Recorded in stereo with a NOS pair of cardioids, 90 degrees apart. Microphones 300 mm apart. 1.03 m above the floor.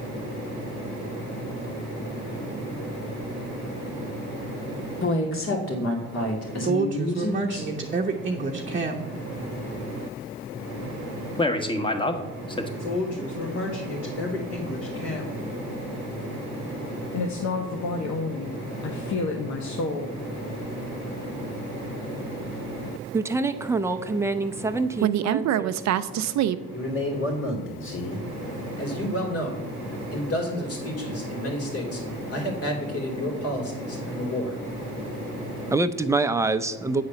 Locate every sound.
5.0 s a woman speaking: 40° left, 2 m; by 7.6 s 65° left, 3 m
6.6 s a woman speaking: 25° right, 1.0 m
11.4 s a man speaking: 15° left, 1.4 m
12.8 s a woman speaking: 50° left, 1.8 m
17.1 s a woman speaking: 65° left, 1.1 m
23.1 s a woman speaking: 10° right, 0.6 m
25.0 s a woman speaking: 65° right, 0.5 m
26.7 s a man speaking: 45° left, 3 m
28.8 s a man speaking: 50° left, 3 m
35.7 s a man speaking: 10° right, 0.6 m